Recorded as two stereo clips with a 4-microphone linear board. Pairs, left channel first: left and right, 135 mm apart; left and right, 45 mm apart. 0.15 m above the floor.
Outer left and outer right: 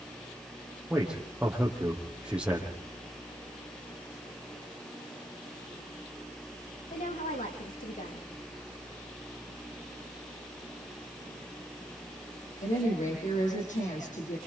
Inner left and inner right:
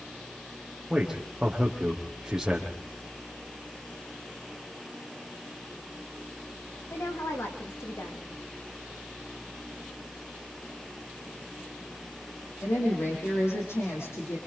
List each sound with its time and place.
0.9 s a man speaking: 5° right (ahead or behind), 6 m
6.9 s a woman speaking: 80° left, 7.5 m
12.6 s a woman speaking: 65° left (ahead or behind), 7 m